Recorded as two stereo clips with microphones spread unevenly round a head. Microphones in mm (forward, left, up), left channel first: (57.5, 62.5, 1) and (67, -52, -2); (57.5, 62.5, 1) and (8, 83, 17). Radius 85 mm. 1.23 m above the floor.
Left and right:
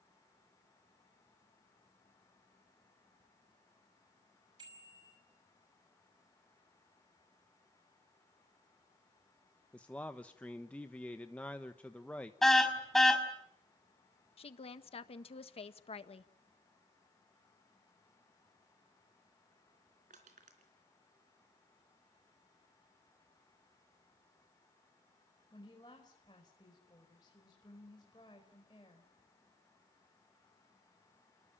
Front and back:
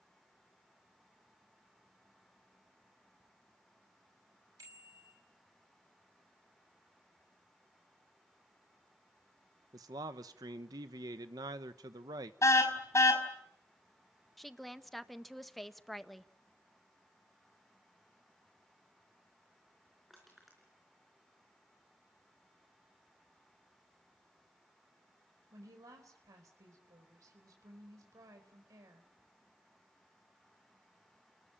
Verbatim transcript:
This lava stream deviated neither to the right. She glanced up into his face brightly. When he last passed these borders, he was bringing his bride from Air.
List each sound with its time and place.
4.6 s a bicycle bell: 150° right, 3 m
9.7 s a man speaking: 175° left, 1.1 m
12.4 s a car horn: 5° left, 5.5 m
14.4 s a woman speaking: 65° left, 1.6 m
20.1 s crushing: 115° right, 3.5 m
25.5 s a woman speaking: 160° left, 5 m